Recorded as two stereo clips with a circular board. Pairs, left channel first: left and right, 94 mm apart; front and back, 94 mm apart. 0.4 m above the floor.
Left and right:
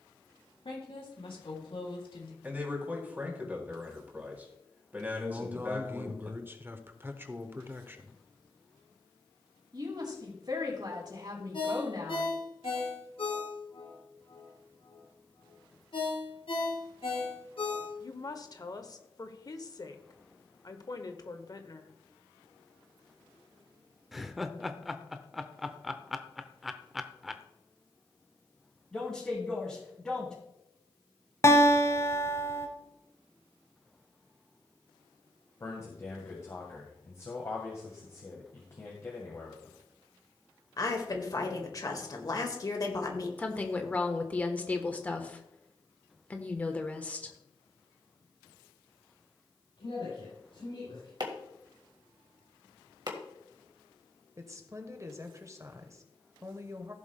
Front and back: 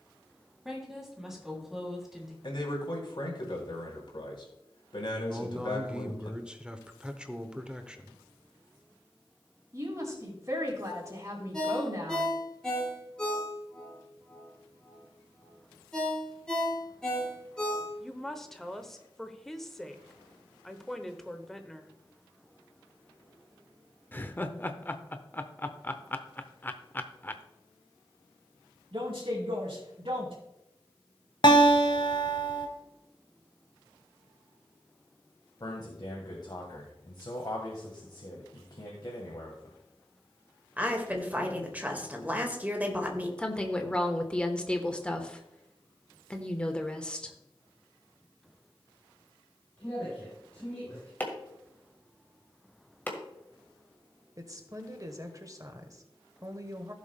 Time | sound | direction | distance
0.7 | a woman speaking | 95° left | 3 m
2.4 | a man speaking | 20° right | 3 m
5.3 | a man speaking | 110° right | 0.9 m
9.7 | a woman speaking | 125° right | 3.5 m
11.5 | a ringtone | 85° left | 5.5 m
18.0 | a woman speaking | 85° left | 1.0 m
24.1 | laughter | 10° right | 0.8 m
28.9 | a man speaking | 175° left | 3 m
31.4 | a guitar | 30° left | 1.1 m
35.6 | a man speaking | 35° left | 1.7 m
40.8 | a woman speaking | 115° left | 1.7 m
43.4 | a woman speaking | 50° left | 1.1 m
49.8 | a man speaking | 75° left | 5.5 m
51.2 | chopping | 65° right | 1.7 m
54.4 | a woman speaking | 135° right | 1.3 m